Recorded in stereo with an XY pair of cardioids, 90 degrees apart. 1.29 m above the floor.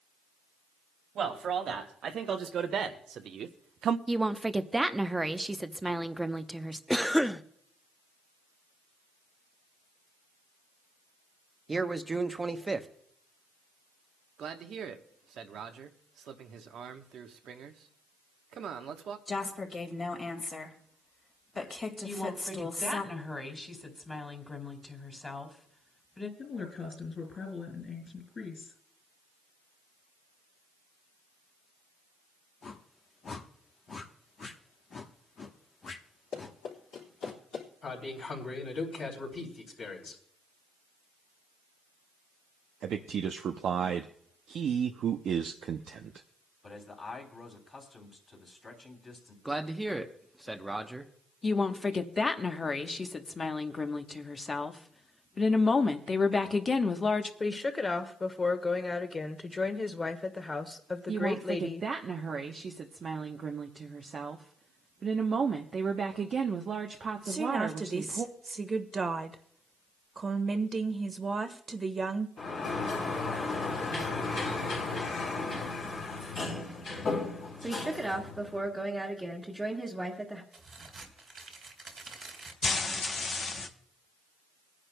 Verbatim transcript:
Well, for all that, I think I'll just go to bed, said the youth. Come. You won't forget that in a hurry, she said, smiling grimly to her. Year was June twenty-fifth. Glad to hear it, said Roger, slipping his arm through Springer's. Come on, let's walk. Jasper gave no answer, but kicked a you footstool. You won't forget that in a hurry, she said, smiling grimly to herself. But if similar customs were prevalent in ancient Greece. I'm being hungry, and I don't care to repeat the experience. Epictetus replied, he who is content. But as the eye grows accustomed to the stretching distance... Glad to hear it, said Roger. You won't forget that in a hurry, she said, smiling grimly to herself. But in a moment they were back again with large... But he shook it off before going out again to join his wife at the house of the you great lady... You won't forget that in a hurry, she said, smiling grimly to herself. But in a moment they were back again with large pots of Soon water. Soon after this, Sigurd died, commending his wife to the young... So he shook it off before going out again to join his wife at the...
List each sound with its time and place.
1.1 s a man speaking: 70° right, 2.5 m; by 4.0 s 75° right, 0.5 m
4.1 s a woman speaking: 15° right, 0.8 m
6.9 s a cough: 5° left, 0.6 m
11.7 s a man speaking: 30° right, 0.9 m
14.4 s a man speaking: 70° right, 1.1 m
19.3 s a woman speaking: 45° left, 2 m
22.0 s a woman speaking: 30° left, 2.5 m
26.4 s a woman speaking: 45° left, 4.5 m
32.6 s a whoosh: 55° left, 1.1 m
36.3 s running footsteps: 70° left, 4 m
37.8 s a man speaking: 55° left, 3.5 m
42.8 s a man speaking: 65° right, 0.5 m
46.6 s a man speaking: 45° left, 3 m
49.5 s a man speaking: 15° right, 0.9 m
51.4 s a woman speaking: 40° left, 1.1 m
57.4 s a woman speaking: 35° left, 1.3 m
61.1 s a woman speaking: 50° right, 0.9 m
67.2 s a woman speaking: 40° right, 1.3 m
72.4 s a sliding door: 55° left, 3.5 m
77.6 s a woman speaking: 15° right, 1.5 m
80.5 s a crack: 55° right, 2 m
82.6 s frying: 55° left, 0.9 m